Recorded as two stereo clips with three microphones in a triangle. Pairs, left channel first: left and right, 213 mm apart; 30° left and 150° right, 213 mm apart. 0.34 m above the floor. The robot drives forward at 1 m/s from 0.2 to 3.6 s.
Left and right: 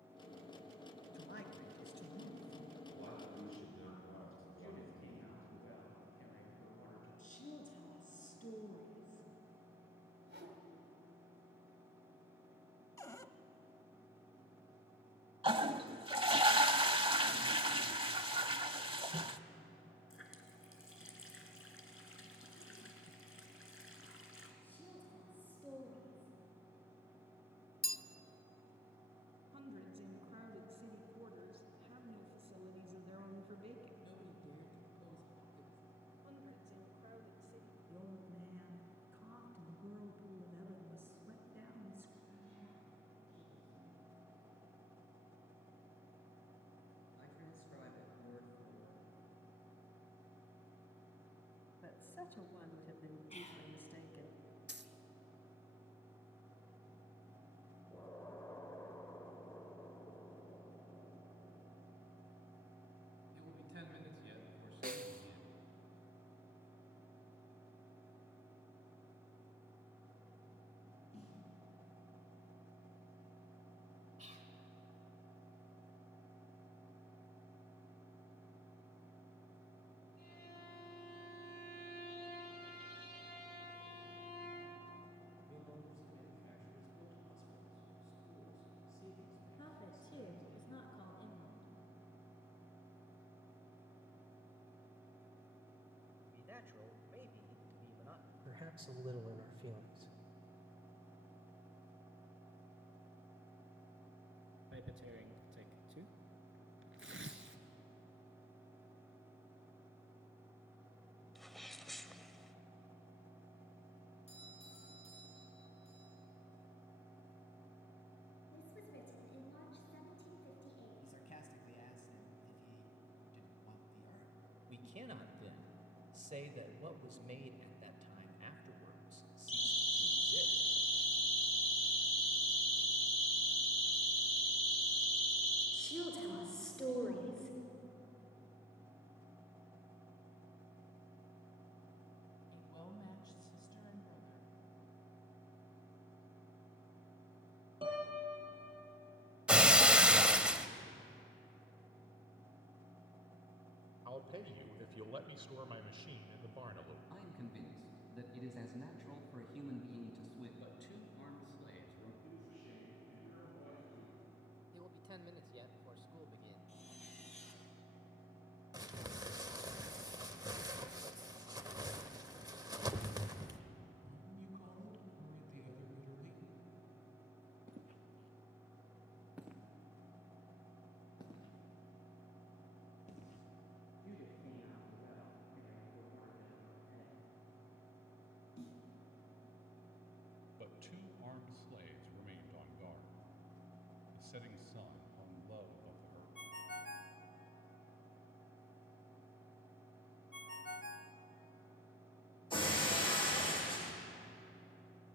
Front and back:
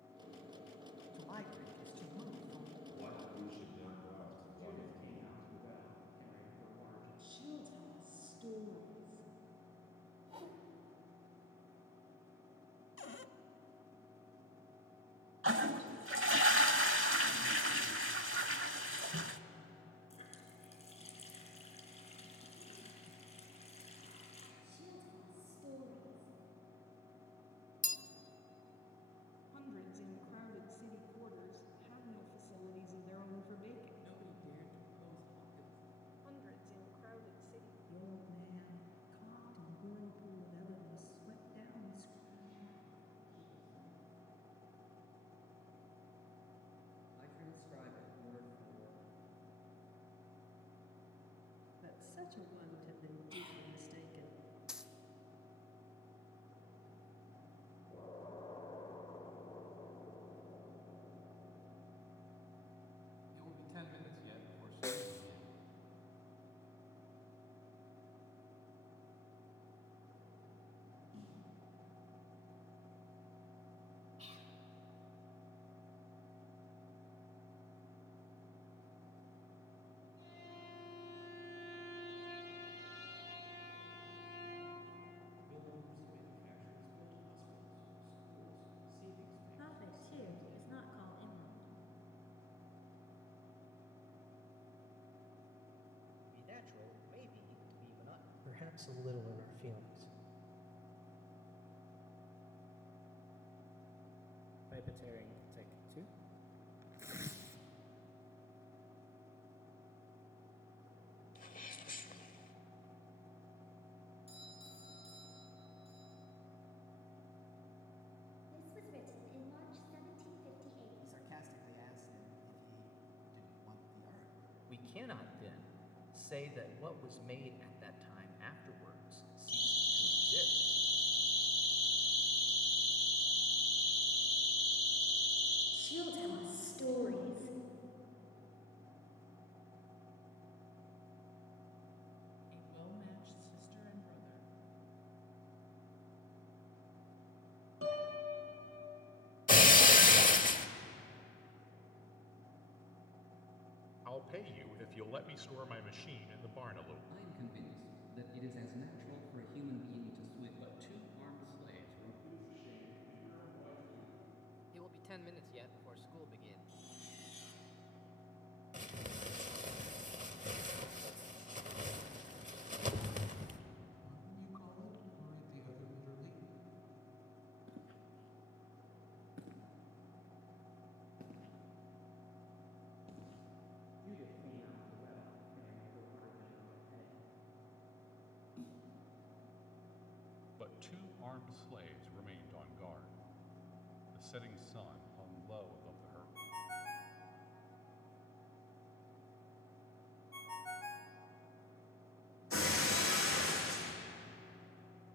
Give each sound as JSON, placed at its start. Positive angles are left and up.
{"t": 1.1, "sound": "a man speaking", "azimuth_deg": 95, "distance_m": 2.5}
{"t": 2.9, "sound": "a man speaking", "azimuth_deg": 70, "distance_m": 8.5}
{"t": 4.6, "sound": "a woman speaking", "azimuth_deg": 105, "distance_m": 7.0}
{"t": 7.2, "sound": "a woman speaking", "azimuth_deg": 145, "distance_m": 5.0}
{"t": 10.3, "sound": "a whoosh", "azimuth_deg": -90, "distance_m": 2.5}
{"t": 13.0, "sound": "a cupboard door", "azimuth_deg": 20, "distance_m": 0.7}
{"t": 15.4, "sound": "a toilet flushing", "azimuth_deg": -155, "distance_m": 0.8}
{"t": 20.1, "sound": "a running tap", "azimuth_deg": 90, "distance_m": 2.5}
{"t": 24.6, "sound": "a woman speaking", "azimuth_deg": 170, "distance_m": 8.0}
{"t": 27.8, "sound": "a bell", "azimuth_deg": 65, "distance_m": 0.7}
{"t": 29.5, "sound": "a woman speaking", "azimuth_deg": -30, "distance_m": 2.5}
{"t": 34.0, "sound": "a woman speaking", "azimuth_deg": 20, "distance_m": 5.0}
{"t": 36.2, "sound": "a woman speaking", "azimuth_deg": -65, "distance_m": 1.6}
{"t": 37.9, "sound": "a woman speaking", "azimuth_deg": -10, "distance_m": 4.5}
{"t": 42.2, "sound": "a woman speaking", "azimuth_deg": 165, "distance_m": 7.0}
{"t": 47.1, "sound": "a man speaking", "azimuth_deg": 110, "distance_m": 5.0}
{"t": 51.8, "sound": "a woman speaking", "azimuth_deg": 170, "distance_m": 2.0}
{"t": 53.3, "sound": "whispering", "azimuth_deg": 145, "distance_m": 3.5}
{"t": 54.7, "sound": "a dropped coin", "azimuth_deg": -65, "distance_m": 1.0}
{"t": 57.9, "sound": "an explosion", "azimuth_deg": 40, "distance_m": 1.5}
{"t": 63.3, "sound": "a man speaking", "azimuth_deg": -80, "distance_m": 2.5}
{"t": 64.8, "sound": "a snare drum", "azimuth_deg": -50, "distance_m": 0.9}
{"t": 71.1, "sound": "a snare drum", "azimuth_deg": 150, "distance_m": 5.0}
{"t": 74.2, "sound": "whispering", "azimuth_deg": -115, "distance_m": 1.8}
{"t": 80.2, "sound": "a violin", "azimuth_deg": 135, "distance_m": 7.5}
{"t": 85.5, "sound": "a man speaking", "azimuth_deg": 165, "distance_m": 8.0}
{"t": 89.6, "sound": "a woman speaking", "azimuth_deg": 20, "distance_m": 4.0}
{"t": 96.3, "sound": "a man speaking", "azimuth_deg": -165, "distance_m": 1.4}
{"t": 98.5, "sound": "a man speaking", "azimuth_deg": -135, "distance_m": 1.0}
{"t": 104.7, "sound": "tearing paper", "azimuth_deg": -75, "distance_m": 1.2}
{"t": 111.3, "sound": "a sneeze", "azimuth_deg": 0, "distance_m": 1.1}
{"t": 114.3, "sound": "a doorbell", "azimuth_deg": 150, "distance_m": 7.5}
{"t": 118.5, "sound": "a woman speaking", "azimuth_deg": 125, "distance_m": 5.5}
{"t": 121.0, "sound": "a man speaking", "azimuth_deg": 140, "distance_m": 2.5}
{"t": 124.7, "sound": "a man speaking", "azimuth_deg": -70, "distance_m": 1.5}
{"t": 129.5, "sound": "a siren", "azimuth_deg": 75, "distance_m": 9.5}
{"t": 135.7, "sound": "a woman speaking", "azimuth_deg": 5, "distance_m": 5.5}
{"t": 142.5, "sound": "a woman speaking", "azimuth_deg": 25, "distance_m": 2.0}
{"t": 147.8, "sound": "a piano", "azimuth_deg": -155, "distance_m": 4.0}
{"t": 149.5, "sound": "breaking glass", "azimuth_deg": -5, "distance_m": 0.9}
{"t": 154.1, "sound": "a man speaking", "azimuth_deg": -65, "distance_m": 1.5}
{"t": 157.1, "sound": "a man speaking", "azimuth_deg": 180, "distance_m": 2.0}
{"t": 160.6, "sound": "a man speaking", "azimuth_deg": 60, "distance_m": 4.0}
{"t": 162.2, "sound": "a man speaking", "azimuth_deg": 60, "distance_m": 8.0}
{"t": 164.7, "sound": "a man speaking", "azimuth_deg": -55, "distance_m": 0.9}
{"t": 166.7, "sound": "a zipper", "azimuth_deg": 35, "distance_m": 2.5}
{"t": 168.7, "sound": "crumpling", "azimuth_deg": -150, "distance_m": 1.2}
{"t": 174.0, "sound": "a woman speaking", "azimuth_deg": -40, "distance_m": 3.5}
{"t": 177.7, "sound": "footsteps", "azimuth_deg": -140, "distance_m": 2.0}
{"t": 184.0, "sound": "a woman speaking", "azimuth_deg": 135, "distance_m": 4.0}
{"t": 188.6, "sound": "a snare drum", "azimuth_deg": 110, "distance_m": 2.5}
{"t": 190.6, "sound": "a man speaking", "azimuth_deg": -65, "distance_m": 1.3}
{"t": 196.3, "sound": "a ringtone", "azimuth_deg": 105, "distance_m": 1.2}
{"t": 202.5, "sound": "breaking glass", "azimuth_deg": 25, "distance_m": 5.0}